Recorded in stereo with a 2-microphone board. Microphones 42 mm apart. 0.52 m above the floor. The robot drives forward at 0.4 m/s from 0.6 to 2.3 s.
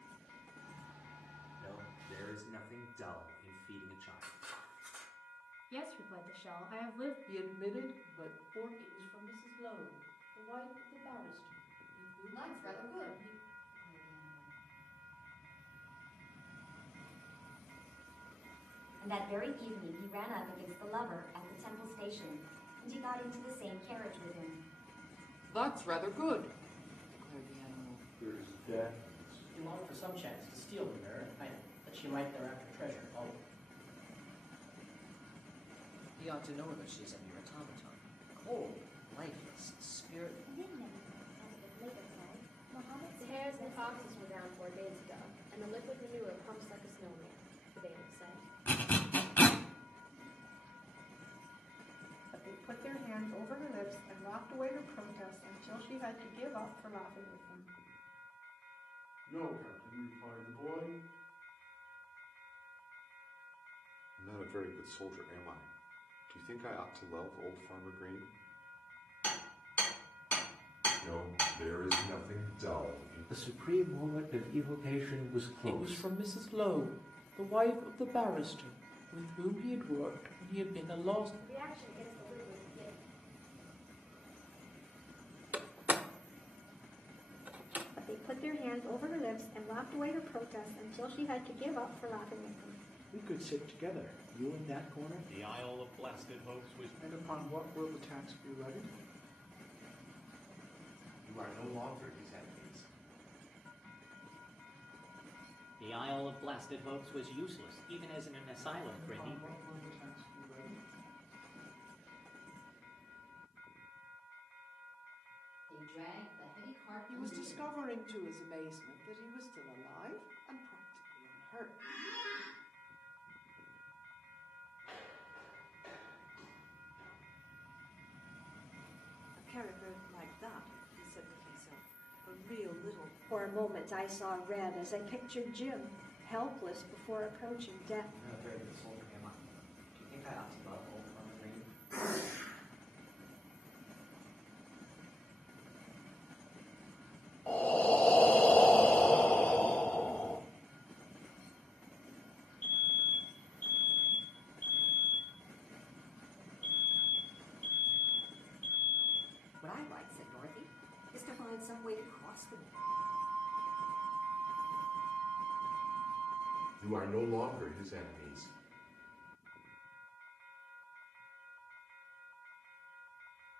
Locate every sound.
1.6 s a man speaking: 35° left (ahead or behind), 1.1 m; by 4.3 s 40° left (ahead or behind), 1.1 m
4.2 s scissors: 30° right (ahead or behind), 1.9 m
5.7 s a woman speaking: 20° left (ahead or behind), 1.1 m
7.3 s a woman speaking: 5° right (ahead or behind), 1.3 m
8.8 s a woman speaking: 10° left (ahead or behind), 2.5 m
12.3 s a woman speaking: 50° left (ahead or behind), 4.5 m
19.0 s a woman speaking: 70° right (ahead or behind), 2.5 m
25.5 s a woman speaking: 20° left (ahead or behind), 0.6 m
28.2 s a man speaking: 65° left (ahead or behind), 3 m
29.6 s a man speaking: 5° right (ahead or behind), 3.5 m
36.2 s a man speaking: 15° left (ahead or behind), 0.7 m
40.5 s a woman speaking: 45° right (ahead or behind), 1.8 m
43.2 s a woman speaking: 50° right (ahead or behind), 1.4 m
48.7 s a zipper: 40° left (ahead or behind), 0.6 m
52.3 s a woman speaking: 30° left (ahead or behind), 1.0 m
59.3 s a man speaking: 30° left (ahead or behind), 4 m
64.2 s a man speaking: 25° left (ahead or behind), 1.0 m
69.2 s hammering: 30° left (ahead or behind), 3.5 m
71.0 s a man speaking: 10° left (ahead or behind), 4 m
73.3 s a man speaking: 25° right (ahead or behind), 1.0 m
75.7 s a woman speaking: 10° right (ahead or behind), 0.7 m
81.4 s a woman speaking: 25° right (ahead or behind), 3 m
85.5 s a door slam: 40° right (ahead or behind), 0.5 m
88.0 s a woman speaking: 30° left (ahead or behind), 1.0 m
93.1 s a man speaking: 10° left (ahead or behind), 0.7 m
95.3 s a man speaking: 20° right (ahead or behind), 0.8 m
97.0 s a man speaking: 5° right (ahead or behind), 1.5 m
101.2 s a man speaking: 10° left (ahead or behind), 2.5 m
105.8 s a man speaking: 5° right (ahead or behind), 0.7 m
108.9 s a man speaking: 15° right (ahead or behind), 3 m
115.7 s a woman speaking: 30° left (ahead or behind), 4 m
117.1 s a woman speaking: centre (ahead or behind), 0.9 m
121.8 s a squeak: 35° left (ahead or behind), 4 m
124.8 s footsteps: 5° left (ahead or behind), 3.5 m; by 127.2 s 35° left (ahead or behind), 5.5 m
129.4 s a woman speaking: 20° left (ahead or behind), 0.7 m
133.3 s a woman speaking: 15° left (ahead or behind), 0.8 m
138.1 s a man speaking: 20° right (ahead or behind), 3 m
141.9 s a gunshot: 65° left (ahead or behind), 4.5 m
147.5 s breathing: 35° left (ahead or behind), 0.7 m
152.6 s a fire alarm: 35° left (ahead or behind), 2 m
159.6 s a man speaking: 45° left (ahead or behind), 0.9 m
162.7 s a flute: 35° right (ahead or behind), 0.7 m
166.8 s a man speaking: 55° right (ahead or behind), 2 m